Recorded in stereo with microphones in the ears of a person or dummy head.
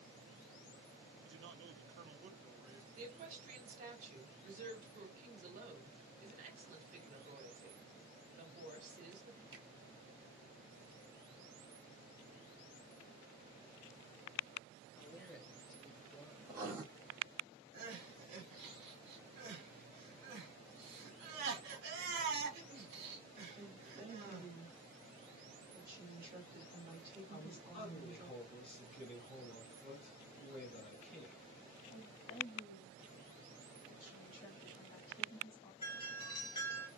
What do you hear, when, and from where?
1.2 s a man speaking: 75° right (ahead or behind), 0.9 m; by 2.9 s 20° right (ahead or behind), 1.0 m
3.0 s a woman speaking: 50° right (ahead or behind), 1.5 m
9.5 s a finger snap: 30° right (ahead or behind), 1.5 m
14.9 s a man speaking: 5° left (ahead or behind), 1.3 m
16.4 s writing: 15° right (ahead or behind), 1.1 m
17.7 s crying: 60° right (ahead or behind), 1.3 m
23.6 s a woman speaking: 25° right (ahead or behind), 1.5 m
27.3 s a man speaking: 40° left (ahead or behind), 2.5 m
31.9 s a woman speaking: 40° left (ahead or behind), 2 m
35.8 s a doorbell: 30° left (ahead or behind), 0.9 m